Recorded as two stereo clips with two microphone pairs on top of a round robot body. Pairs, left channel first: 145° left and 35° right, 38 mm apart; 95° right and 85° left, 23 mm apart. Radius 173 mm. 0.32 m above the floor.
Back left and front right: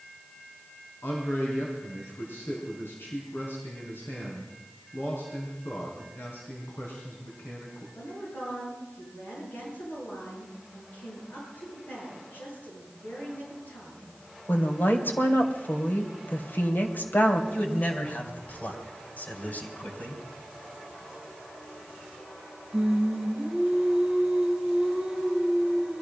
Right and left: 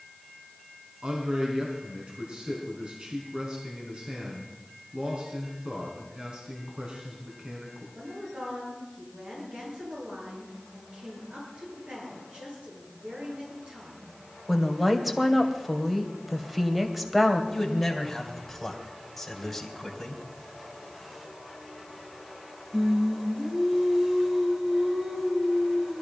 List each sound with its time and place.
1.0 s a man speaking: 135° left, 4.5 m
8.0 s a woman speaking: 110° left, 9 m
14.5 s a woman speaking: 170° left, 2.5 m
17.5 s a man speaking: 175° right, 3 m
22.7 s singing: 20° left, 2.5 m